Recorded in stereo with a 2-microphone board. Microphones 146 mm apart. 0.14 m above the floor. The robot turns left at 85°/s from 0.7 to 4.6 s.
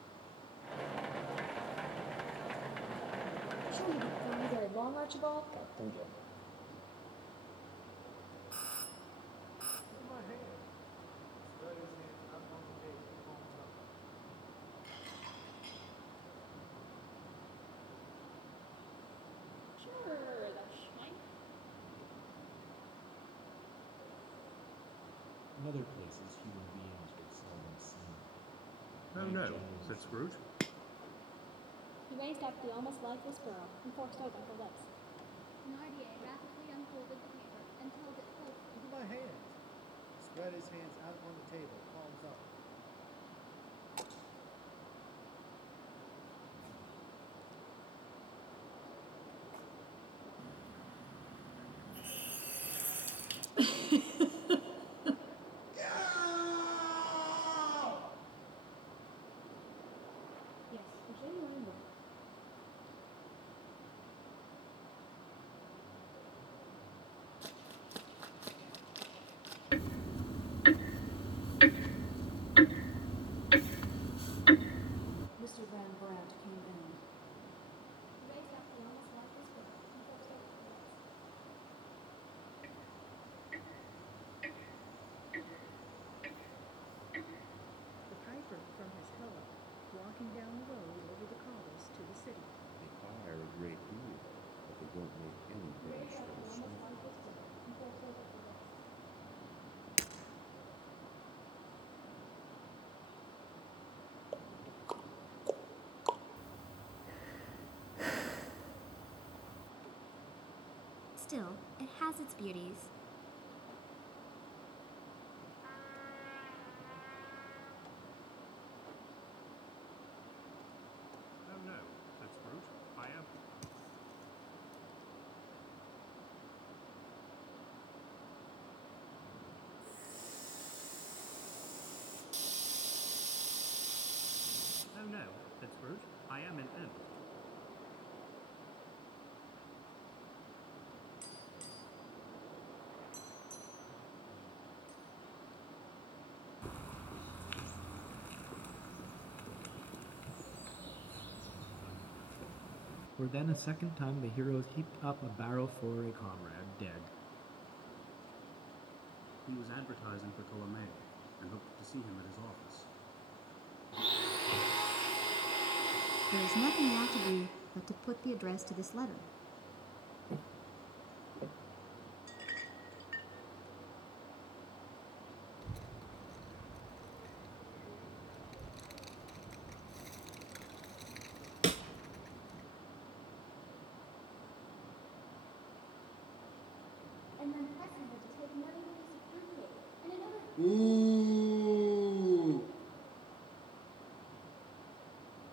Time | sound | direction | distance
3.7 | a woman speaking | 110° left | 3.5 m
5.5 | a man speaking | 30° right (ahead or behind) | 3 m
8.5 | a doorbell | 10° left (ahead or behind) | 1.5 m
9.9 | a man speaking | 10° left (ahead or behind) | 8 m
14.8 | dishes clattering | 80° left | 9 m
19.8 | a woman speaking | 60° right (ahead or behind) | 3.5 m
25.6 | a man speaking | 40° right (ahead or behind) | 4 m
29.1 | a man speaking | 25° left (ahead or behind) | 1.3 m
30.6 | chopping | 5° left (ahead or behind) | 0.6 m
32.1 | a woman speaking | 30° right (ahead or behind) | 3.5 m
35.6 | a woman speaking | 10° right (ahead or behind) | 3 m
38.8 | a man speaking | 20° right (ahead or behind) | 2.5 m
44.0 | a splash | 70° right (ahead or behind) | 4 m
50.4 | a running tap | 15° right (ahead or behind) | 1.0 m
53.6 | a giggle | 40° right (ahead or behind) | 1.6 m
55.7 | a scream | 70° left (ahead or behind) | 6.5 m
60.7 | a woman speaking | 40° right (ahead or behind) | 2 m
67.4 | crumpling | 10° right (ahead or behind) | 3.5 m
69.7 | ticking | 35° left (ahead or behind) | 0.5 m
75.4 | a woman speaking | 30° left (ahead or behind) | 5 m
78.2 | a woman speaking | 75° left (ahead or behind) | 6 m
82.6 | ticking | centre (ahead or behind) | 3 m
88.1 | a woman speaking | 5° right (ahead or behind) | 1.8 m
92.8 | a man speaking | 20° right (ahead or behind) | 2 m
95.8 | a woman speaking | 65° left (ahead or behind) | 6.5 m
100.0 | breaking glass | 55° left (ahead or behind) | 1.0 m
104.3 | ticking | 5° right (ahead or behind) | 0.7 m
106.4 | breathing | centre (ahead or behind) | 0.7 m
111.2 | a woman speaking | 5° left (ahead or behind) | 1.0 m
115.6 | a trumpet | centre (ahead or behind) | 7.5 m
121.5 | a man speaking | 20° left (ahead or behind) | 1.2 m
123.3 | a crack | 55° right (ahead or behind) | 2.0 m
129.8 | a running tap | 70° left (ahead or behind) | 5.5 m
132.3 | frying | 55° right (ahead or behind) | 1.1 m
134.9 | a man speaking | 15° left (ahead or behind) | 1.2 m
141.2 | tapping | 65° left (ahead or behind) | 6.5 m
146.6 | a bird | 15° left (ahead or behind) | 0.6 m
153.2 | a man speaking | 10° left (ahead or behind) | 1.0 m
159.5 | a man speaking | 25° left (ahead or behind) | 1.5 m
163.9 | a blender | 30° left (ahead or behind) | 5.5 m
166.3 | a woman speaking | 20° left (ahead or behind) | 1.1 m
170.3 | footsteps | 50° right (ahead or behind) | 0.6 m
172.3 | a clink | 20° right (ahead or behind) | 0.7 m
175.6 | a child speaking | centre (ahead or behind) | 2 m
181.6 | a snare drum | 50° right (ahead or behind) | 1.0 m
187.4 | a woman speaking | 30° left (ahead or behind) | 7 m
190.6 | a shout | 40° left (ahead or behind) | 1.4 m